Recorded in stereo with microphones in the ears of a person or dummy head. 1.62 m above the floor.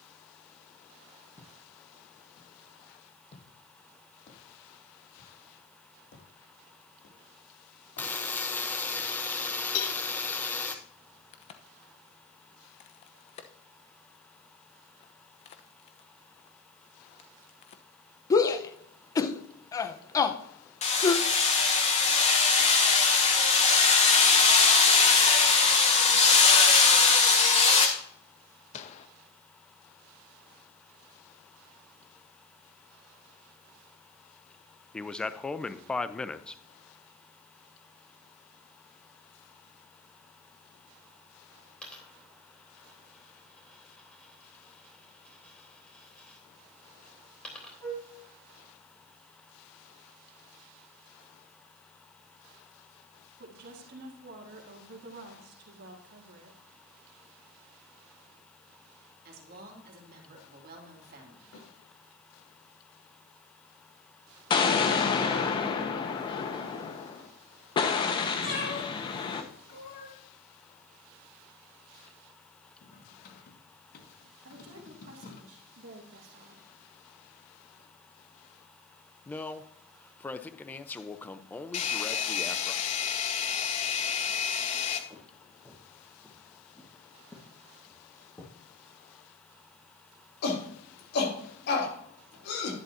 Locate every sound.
1.4 s footsteps: 10° left (ahead or behind), 3 m; by 9.0 s 70° left (ahead or behind), 6.5 m
8.0 s a buzzer: 10° left (ahead or behind), 1.0 m
9.8 s a cowbell: 50° left (ahead or behind), 0.9 m
11.3 s a crack: 35° left (ahead or behind), 0.9 m
18.3 s a shout: 20° left (ahead or behind), 0.8 m
20.8 s hammering: 40° left (ahead or behind), 1.5 m
28.7 s a gunshot: 40° left (ahead or behind), 0.8 m
34.9 s a man speaking: 5° left (ahead or behind), 0.5 m
41.8 s a dropped coin: 5° left (ahead or behind), 3 m
47.8 s a flute: 20° left (ahead or behind), 2.5 m
53.4 s a woman speaking: 60° right (ahead or behind), 2.0 m
59.2 s a woman speaking: 55° right (ahead or behind), 2.5 m
61.5 s a snare drum: 80° left, 6.5 m
64.5 s an explosion: 25° left (ahead or behind), 1.2 m
68.4 s a cat meowing: 55° left (ahead or behind), 7 m
72.8 s cutlery clinking: 55° left (ahead or behind), 1.7 m
74.5 s a woman speaking: 60° right (ahead or behind), 1.7 m
79.2 s a man speaking: 10° left (ahead or behind), 0.7 m
81.7 s a hair dryer: 40° left (ahead or behind), 1.3 m
85.1 s footsteps: centre (ahead or behind), 2.5 m; by 88.5 s 15° left (ahead or behind), 4 m
90.4 s a shout: 60° left (ahead or behind), 3 m